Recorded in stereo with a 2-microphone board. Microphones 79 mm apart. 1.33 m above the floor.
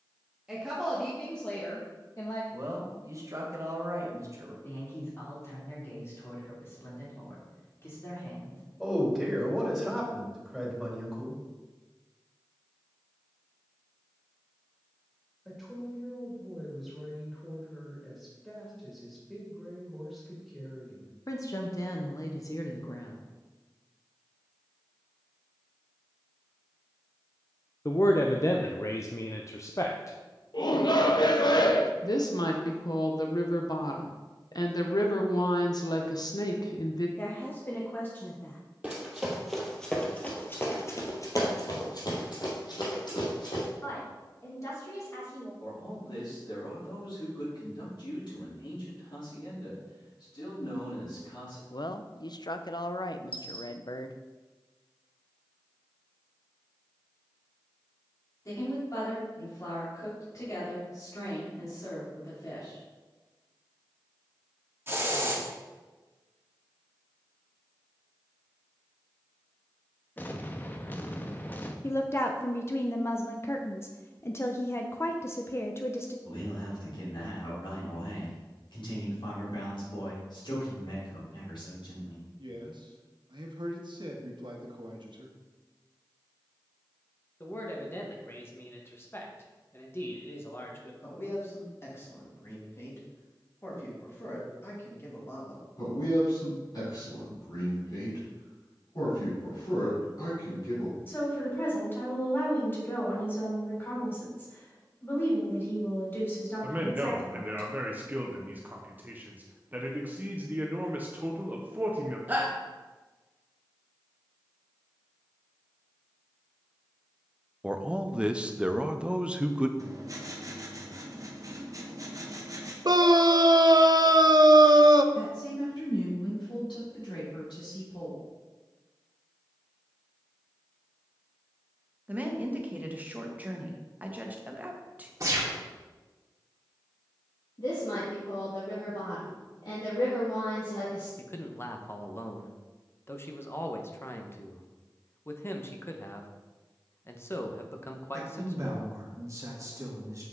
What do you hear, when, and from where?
0.5 s a woman speaking: 10° right (ahead or behind), 1.7 m; by 2.4 s 50° left (ahead or behind), 1.1 m
2.5 s a man speaking: 40° right (ahead or behind), 1.8 m
4.6 s a man speaking: 35° left (ahead or behind), 3 m
8.8 s a man speaking: centre (ahead or behind), 3.5 m
15.4 s a woman speaking: 5° left (ahead or behind), 2.5 m
21.3 s a woman speaking: 45° left (ahead or behind), 0.8 m
27.9 s a man speaking: 40° left (ahead or behind), 0.5 m
30.5 s a shout: 65° left (ahead or behind), 0.8 m
32.0 s a woman speaking: 55° left (ahead or behind), 0.8 m
37.2 s a woman speaking: 25° left (ahead or behind), 0.9 m
38.8 s running footsteps: 15° right (ahead or behind), 2.5 m; by 43.7 s 65° left (ahead or behind), 3.5 m
43.8 s a woman speaking: 45° left (ahead or behind), 3.5 m
45.6 s a man speaking: 70° left (ahead or behind), 3.5 m
51.7 s a man speaking: 60° left (ahead or behind), 0.6 m
53.3 s a dropped coin: 20° left (ahead or behind), 0.8 m
58.5 s a woman speaking: 50° left (ahead or behind), 3 m
64.9 s a hiss: 30° right (ahead or behind), 1.3 m
70.2 s an explosion: 25° left (ahead or behind), 0.7 m
71.8 s a woman speaking: 35° left (ahead or behind), 0.6 m
76.2 s a man speaking: 80° left, 3.5 m
82.4 s a man speaking: 80° right, 1.3 m
87.4 s a man speaking: 30° left (ahead or behind), 1.5 m
91.0 s a man speaking: 35° left (ahead or behind), 2.5 m
95.8 s a man speaking: 60° left (ahead or behind), 4 m
101.1 s a woman speaking: 30° left (ahead or behind), 3.5 m
106.6 s a man speaking: 20° right (ahead or behind), 0.8 m
112.3 s a shout: 25° right (ahead or behind), 1.8 m
117.6 s a man speaking: 15° right (ahead or behind), 0.6 m
119.8 s writing: 45° right (ahead or behind), 1.1 m
122.8 s a scream: 60° right (ahead or behind), 0.6 m
125.1 s a woman speaking: 80° left, 3 m
132.1 s a woman speaking: 20° right (ahead or behind), 1.2 m
135.2 s a gunshot: 40° right (ahead or behind), 1.9 m
137.6 s a woman speaking: 65° left (ahead or behind), 2 m
141.2 s a man speaking: 30° left (ahead or behind), 0.9 m
148.1 s a man speaking: 40° right (ahead or behind), 1.9 m